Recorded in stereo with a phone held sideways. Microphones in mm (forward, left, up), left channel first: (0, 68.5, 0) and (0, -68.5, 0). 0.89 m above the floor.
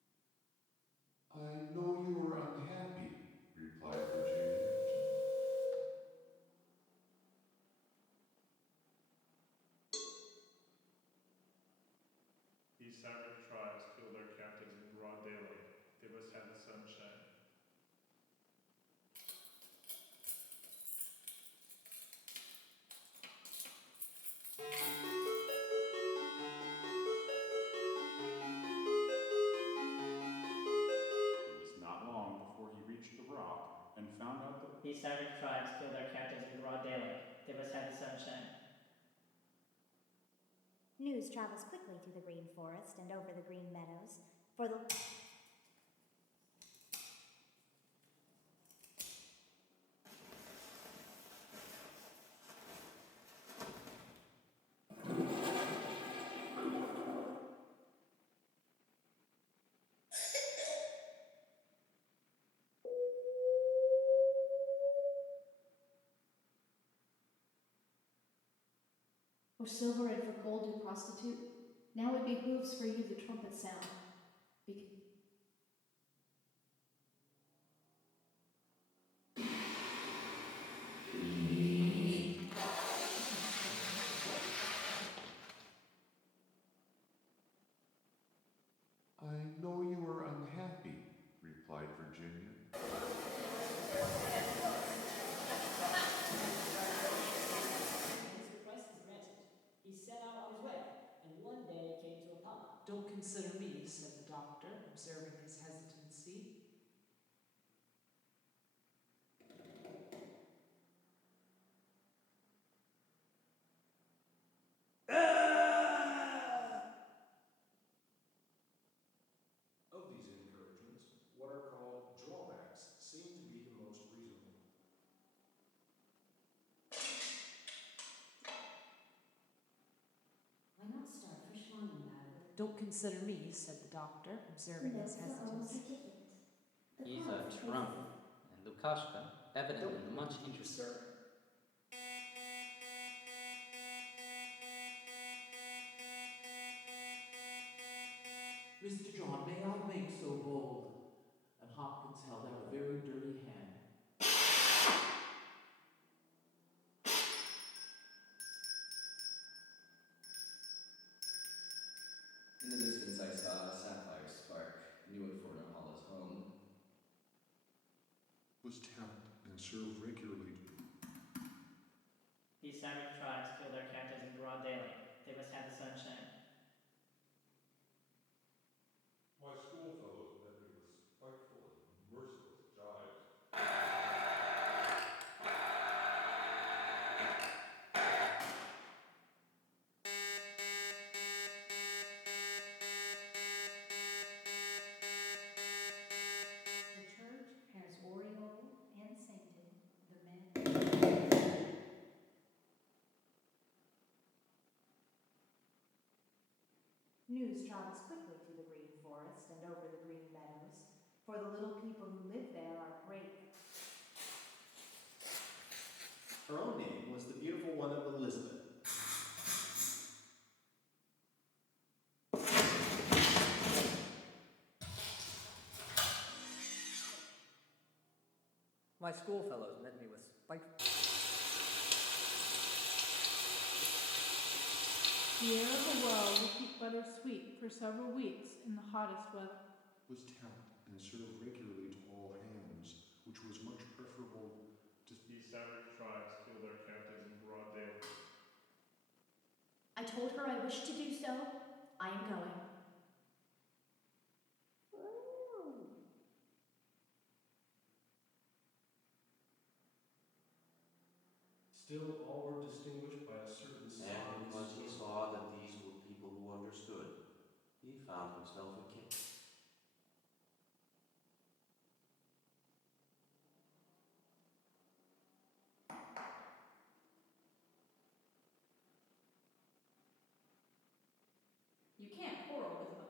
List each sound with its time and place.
1.3 s a man speaking: 70° right (ahead or behind), 3 m
3.9 s a phone ringing: 15° right (ahead or behind), 1.6 m
9.9 s a cowbell: centre (ahead or behind), 1.0 m
12.8 s a man speaking: 80° right, 1.3 m
19.1 s keys jangling: 75° right (ahead or behind), 0.7 m
24.6 s a ringtone: 65° right (ahead or behind), 1.8 m
31.5 s a man speaking: 35° right (ahead or behind), 1.3 m
34.8 s a man speaking: 50° left (ahead or behind), 1.1 m
41.0 s a woman speaking: 60° left (ahead or behind), 0.6 m
44.9 s scissors: 75° right (ahead or behind), 1.2 m
50.0 s crumpling: 20° right (ahead or behind), 0.9 m
54.9 s a toilet flushing: 35° right (ahead or behind), 0.7 m
60.1 s a baby crying: 75° left (ahead or behind), 1.4 m
62.9 s an alarm: 45° left (ahead or behind), 1.7 m
69.6 s a woman speaking: 55° left (ahead or behind), 1.3 m
73.8 s a snare drum: 65° right (ahead or behind), 0.6 m
79.4 s singing: 35° right (ahead or behind), 3 m
82.3 s tape being pulled: 10° left (ahead or behind), 0.6 m
89.2 s a man speaking: 5° right (ahead or behind), 0.7 m
92.7 s frying: centre (ahead or behind), 1.6 m
98.2 s a man speaking: 75° right (ahead or behind), 3.5 m
102.9 s a woman speaking: centre (ahead or behind), 3 m
109.4 s tapping: 75° left (ahead or behind), 1.7 m
115.1 s a shout: 5° right (ahead or behind), 0.7 m
119.9 s a man speaking: 30° right (ahead or behind), 3 m
126.9 s crushing: 15° left (ahead or behind), 2.5 m
130.8 s a woman speaking: 65° left (ahead or behind), 2 m
132.6 s a woman speaking: 20° left (ahead or behind), 0.6 m
134.8 s a woman speaking: 75° right (ahead or behind), 2 m
137.1 s a man speaking: 35° left (ahead or behind), 0.7 m
139.8 s a man speaking: 20° left (ahead or behind), 1.5 m
141.9 s an alarm clock: 65° right (ahead or behind), 1.0 m
148.8 s a woman speaking: 20° left (ahead or behind), 2 m
154.2 s a drill: 55° left (ahead or behind), 1.0 m
157.3 s a bell: centre (ahead or behind), 1.7 m
162.6 s a man speaking: 75° left (ahead or behind), 1.9 m
168.6 s a man speaking: 5° left (ahead or behind), 1.3 m
170.7 s typing on a keyboard: 65° left (ahead or behind), 0.9 m
172.6 s a man speaking: 50° left (ahead or behind), 1.3 m
179.4 s a man speaking: 65° right (ahead or behind), 2.5 m
183.5 s a blender: 45° right (ahead or behind), 0.7 m
188.4 s a gunshot: centre (ahead or behind), 1.1 m
190.1 s an alarm clock: 40° left (ahead or behind), 0.6 m
196.9 s a woman speaking: 50° right (ahead or behind), 1.6 m
200.6 s tapping: 20° right (ahead or behind), 0.8 m
207.3 s a woman speaking: 5° left (ahead or behind), 1.2 m
213.5 s footsteps: 50° left (ahead or behind), 2.5 m; by 216.4 s 30° right (ahead or behind), 0.9 m
216.5 s a man speaking: 40° left (ahead or behind), 1.9 m
218.8 s writing: 10° right (ahead or behind), 2.5 m
222.3 s scissors: 50° left (ahead or behind), 0.9 m
224.8 s sawing: 30° left (ahead or behind), 2.5 m
226.3 s a zipper: 5° left (ahead or behind), 1.1 m
229.0 s a man speaking: 15° right (ahead or behind), 0.6 m
230.8 s frying: 40° right (ahead or behind), 0.7 m
235.4 s a woman speaking: 45° left (ahead or behind), 0.8 m
240.1 s a man speaking: 5° right (ahead or behind), 1.9 m
245.3 s a man speaking: 65° right (ahead or behind), 1.0 m
248.0 s a snare drum: 30° left (ahead or behind), 3 m
250.0 s a woman speaking: centre (ahead or behind), 1.9 m
254.9 s a cat meowing: 35° right (ahead or behind), 0.8 m
261.7 s a man speaking: 60° left (ahead or behind), 3 m
264.0 s a man speaking: 45° left (ahead or behind), 2 m
269.1 s a dropped coin: 65° left (ahead or behind), 1.9 m
275.9 s a crack: 85° right, 2.5 m
282.0 s a woman speaking: 30° left (ahead or behind), 4 m